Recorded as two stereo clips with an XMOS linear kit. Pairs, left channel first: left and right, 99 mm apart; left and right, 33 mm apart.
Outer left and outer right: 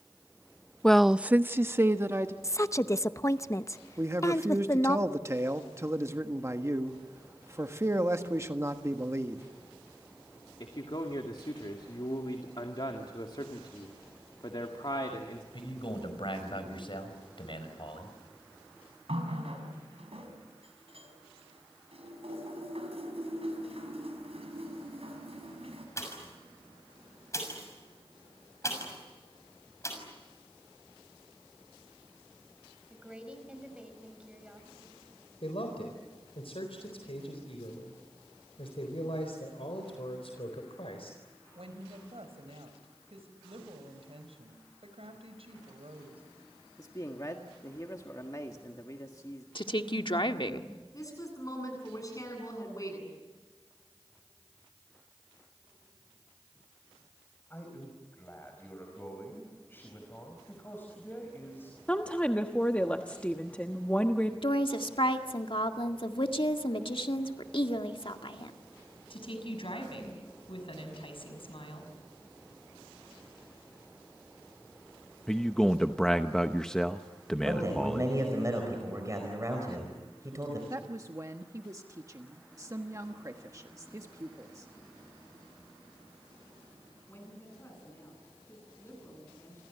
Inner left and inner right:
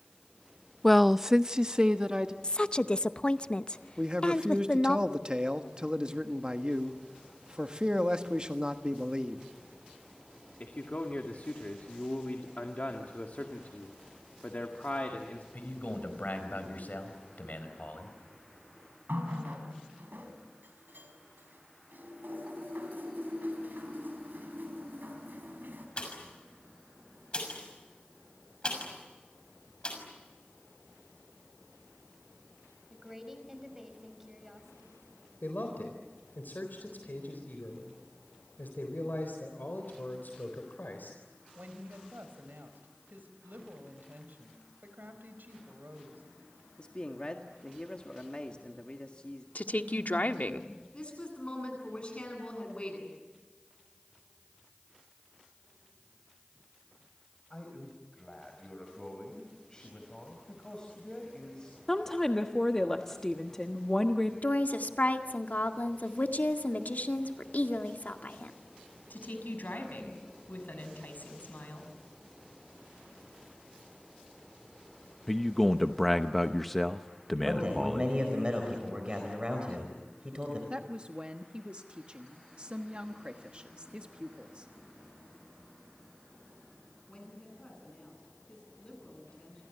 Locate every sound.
0.8 s a woman speaking: 10° left (ahead or behind), 0.5 m; by 2.3 s 25° right (ahead or behind), 1.4 m
2.4 s a woman speaking: 30° left (ahead or behind), 0.8 m
4.0 s a man speaking: 30° right (ahead or behind), 1.5 m
10.6 s a man speaking: 55° left (ahead or behind), 2 m
15.5 s a man speaking: 60° left (ahead or behind), 5 m
19.1 s a running tap: 90° right, 4.5 m
26.0 s a pop: 30° left (ahead or behind), 6.5 m
32.9 s a woman speaking: 10° right (ahead or behind), 5.5 m
35.4 s a man speaking: 75° left (ahead or behind), 4 m
41.5 s a woman speaking: 80° right, 4 m
46.8 s a man speaking: 35° left (ahead or behind), 1.7 m
49.5 s a woman speaking: 55° left (ahead or behind), 1.5 m
50.9 s a woman speaking: 35° left (ahead or behind), 9.5 m
57.5 s a man speaking: 20° left (ahead or behind), 4.5 m
61.9 s a woman speaking: 15° left (ahead or behind), 1.1 m
64.4 s a woman speaking: 60° left (ahead or behind), 2.0 m
69.1 s a woman speaking: 65° left (ahead or behind), 6 m
75.3 s a man speaking: 5° left (ahead or behind), 0.8 m
77.4 s a man speaking: 35° right (ahead or behind), 4.5 m
80.7 s a woman speaking: 35° right (ahead or behind), 1.3 m
87.1 s a woman speaking: 25° left (ahead or behind), 9.5 m